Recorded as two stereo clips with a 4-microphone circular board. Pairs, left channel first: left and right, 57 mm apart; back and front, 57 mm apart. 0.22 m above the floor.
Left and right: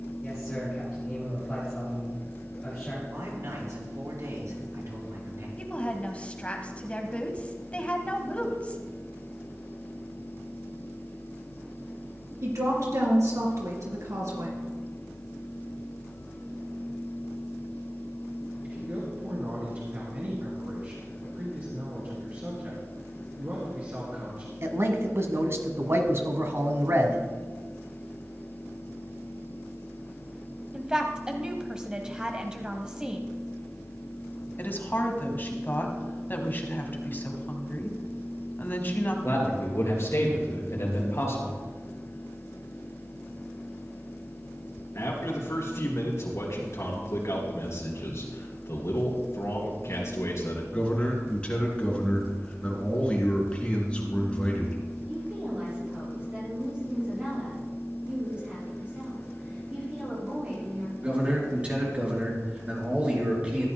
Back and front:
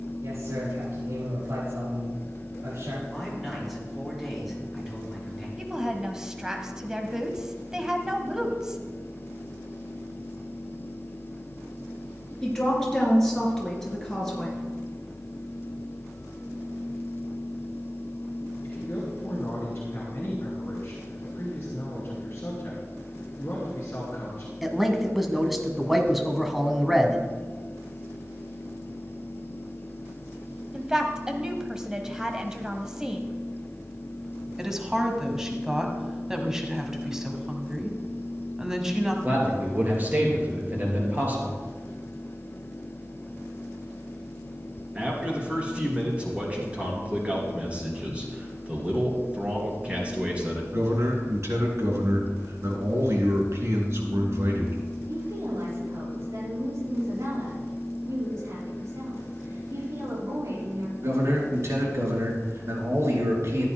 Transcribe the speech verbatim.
Yes, sir. Captain Nemo reflects on a sharp five nights and four days, I told my companion. People had no straps to their boots. They had no boots. He dropped down softly to the causeway. If you go before an audience without any preparation and previous knowledge of your subject, you ought to be self-conscious. At length it was noticed that the white was overhauling the red. In fact, a new personage had entered on the scene. It is hard, though, she thought, that we should have to be so hungry. And then she not gladly we would have stayed with you if it had been possible. After the first few minutes of watching Tom click out the messages, the little throng of castaways said, Governor, Lieutenant Governor, and all the Europeans were invited. You feel, I suppose, that in losing Isabella, you lose half of yourself. You feel a void in your... Governor, Lieutenant Governor, and all the Europeans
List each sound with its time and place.
0.2 s a man speaking: 5° left, 4.5 m
3.1 s a man speaking: 90° right, 4.5 m
5.6 s a woman speaking: 65° left, 1.2 m
12.4 s a woman speaking: 100° right, 4 m
18.6 s a man speaking: 130° right, 2.5 m
24.6 s a man speaking: 85° right, 1.3 m
30.7 s a woman speaking: 55° right, 1.0 m
34.6 s a woman speaking: 75° left, 1.5 m
39.2 s a man speaking: 55° left, 3.5 m
45.0 s a man speaking: 65° left, 3.5 m
50.7 s a man speaking: 25° left, 3 m
55.1 s a woman speaking: 20° right, 5.5 m
61.0 s a man speaking: 25° right, 4 m